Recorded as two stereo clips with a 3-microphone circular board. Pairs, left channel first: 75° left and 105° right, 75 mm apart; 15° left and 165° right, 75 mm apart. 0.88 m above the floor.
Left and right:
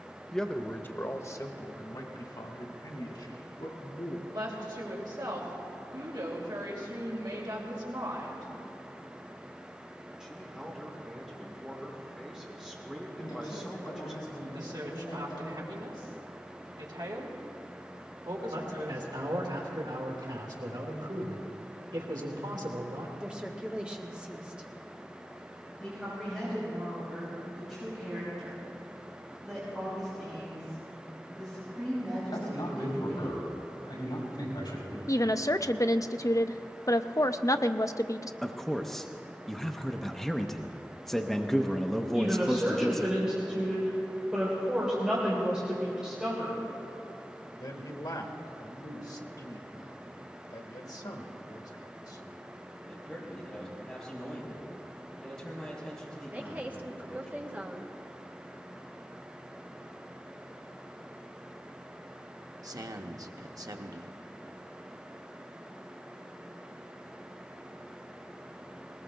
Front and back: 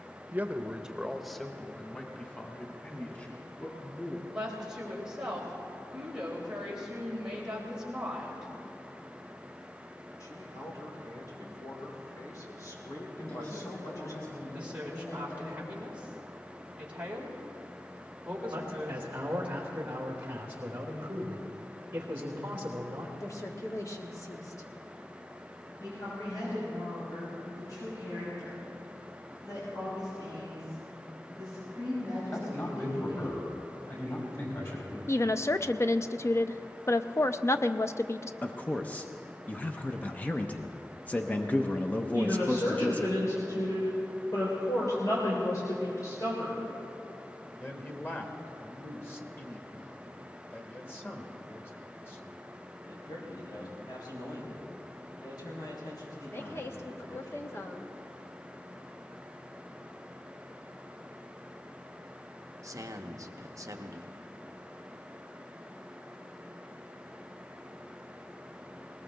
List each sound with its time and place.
0.3 s a man speaking: 160° left, 0.8 m; by 4.2 s 80° left, 2.5 m
4.3 s a woman speaking: 85° right, 4 m
10.2 s a man speaking: 20° right, 3 m
13.2 s a woman speaking: 55° left, 5.5 m
14.5 s a woman speaking: 95° right, 3 m
18.5 s a man speaking: 105° right, 3.5 m
23.2 s a woman speaking: 25° right, 1.6 m
25.8 s a woman speaking: 20° right, 6.5 m
32.3 s a man speaking: 55° left, 5.5 m
35.1 s a woman speaking: 55° left, 0.5 m
38.4 s a man speaking: 5° right, 0.7 m
42.1 s a woman speaking: 25° right, 3 m
47.5 s a man speaking: 75° left, 1.5 m
52.9 s a man speaking: 10° right, 4 m
56.3 s a woman speaking: 35° right, 1.3 m
62.6 s a man speaking: 130° right, 1.0 m